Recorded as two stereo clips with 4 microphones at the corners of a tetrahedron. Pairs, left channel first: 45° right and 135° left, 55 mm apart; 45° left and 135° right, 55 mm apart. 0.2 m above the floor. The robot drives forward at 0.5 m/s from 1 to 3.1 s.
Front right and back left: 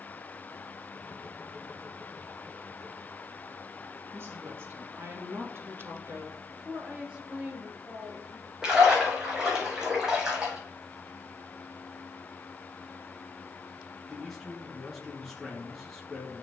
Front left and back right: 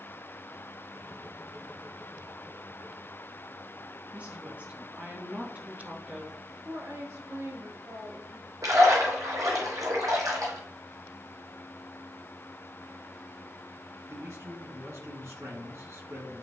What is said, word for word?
Missus Winston, I am not to be talked of, for I explained with all. The eastern and western strands spread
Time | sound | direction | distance
4.1 | a woman speaking | 165° left | 1.8 m
6.5 | a woman speaking | 150° right | 3.5 m
8.6 | a splash | 145° right | 2 m
14.1 | a man speaking | 130° right | 2.5 m